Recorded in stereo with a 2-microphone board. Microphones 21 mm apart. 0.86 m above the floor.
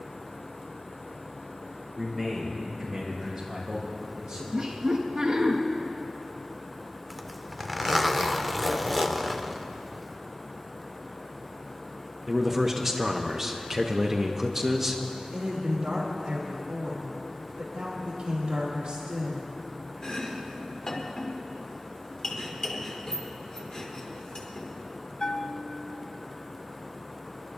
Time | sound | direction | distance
1.9 | a man speaking | 10° left (ahead or behind) | 3.5 m
4.5 | laughter | 30° right (ahead or behind) | 1.0 m
7.1 | a zipper | centre (ahead or behind) | 0.6 m
12.3 | a man speaking | 15° right (ahead or behind) | 0.7 m
15.3 | a woman speaking | 60° right (ahead or behind) | 2.5 m
20.0 | chopping | 45° left (ahead or behind) | 1.9 m
25.2 | a bell | 35° left (ahead or behind) | 0.7 m